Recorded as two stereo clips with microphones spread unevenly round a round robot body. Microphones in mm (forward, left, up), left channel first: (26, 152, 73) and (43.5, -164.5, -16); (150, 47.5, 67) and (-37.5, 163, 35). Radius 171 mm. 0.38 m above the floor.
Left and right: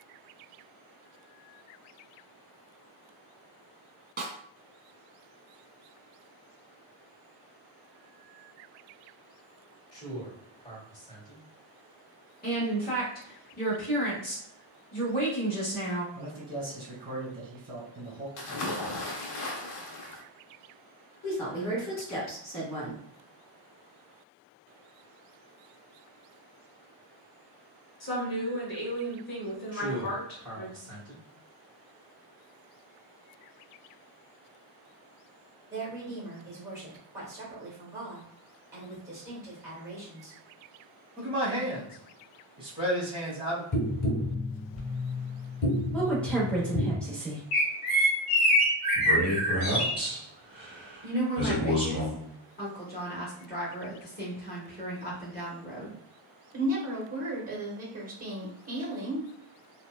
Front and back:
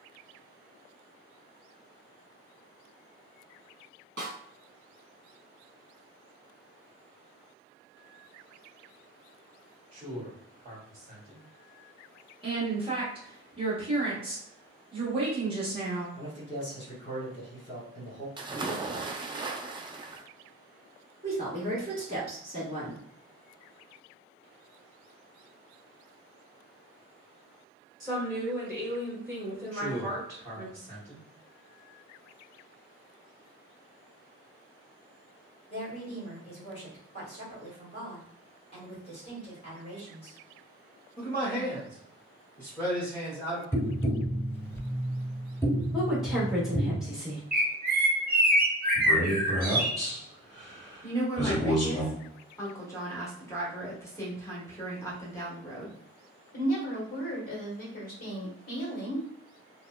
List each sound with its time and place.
4.2 s a snare drum: 155° right, 0.6 m
9.9 s a man speaking: 170° left, 1.6 m
12.4 s a woman speaking: 160° left, 0.9 m
16.1 s a man speaking: 45° right, 1.6 m
18.4 s a splash: 100° left, 0.5 m
21.2 s a woman speaking: 140° left, 1.7 m
28.0 s a woman speaking: 45° left, 1.4 m
29.7 s a man speaking: 125° right, 1.5 m
35.7 s a woman speaking: 75° right, 1.5 m
41.2 s a man speaking: 115° right, 1.4 m
43.7 s tapping: 50° left, 0.8 m
45.9 s a woman speaking: 145° right, 0.8 m
47.5 s a bird: 120° left, 0.9 m
49.0 s a man speaking: 130° right, 1.7 m
51.0 s a woman speaking: 45° left, 1.0 m
56.5 s a woman speaking: 70° right, 1.1 m